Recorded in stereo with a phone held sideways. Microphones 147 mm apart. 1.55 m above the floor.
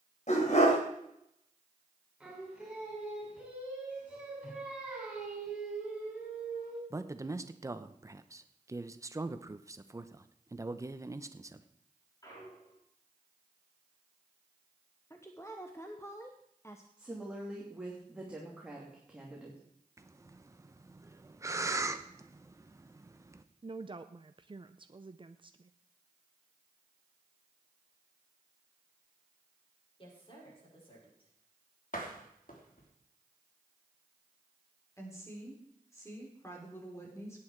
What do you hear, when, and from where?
0.3 s a dog barking: 50° left (ahead or behind), 3 m
2.2 s singing: 5° right (ahead or behind), 6.5 m
6.9 s a man speaking: 20° right (ahead or behind), 0.9 m
12.2 s a clunk: 25° left (ahead or behind), 4 m
15.1 s a woman speaking: 20° left (ahead or behind), 0.9 m
17.0 s a woman speaking: 5° right (ahead or behind), 2.5 m
20.0 s breathing: 20° right (ahead or behind), 0.8 m
23.6 s a woman speaking: 35° right (ahead or behind), 0.5 m
30.0 s a woman speaking: 40° left (ahead or behind), 6.5 m
31.9 s a door slam: 65° left (ahead or behind), 3 m
35.0 s a woman speaking: 20° left (ahead or behind), 4 m